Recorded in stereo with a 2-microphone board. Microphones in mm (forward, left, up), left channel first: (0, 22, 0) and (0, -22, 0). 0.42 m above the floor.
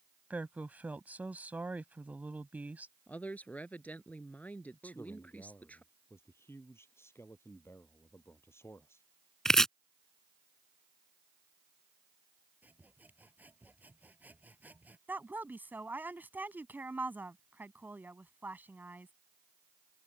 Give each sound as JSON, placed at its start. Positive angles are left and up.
{"t": 0.3, "sound": "a woman speaking", "side_deg": -35}
{"t": 3.1, "sound": "a woman speaking", "side_deg": 35}
{"t": 4.8, "sound": "a man speaking", "side_deg": 70}
{"t": 9.4, "sound": "chopping", "side_deg": 15}
{"t": 12.6, "sound": "sawing", "side_deg": -40}
{"t": 15.1, "sound": "a woman speaking", "side_deg": -40}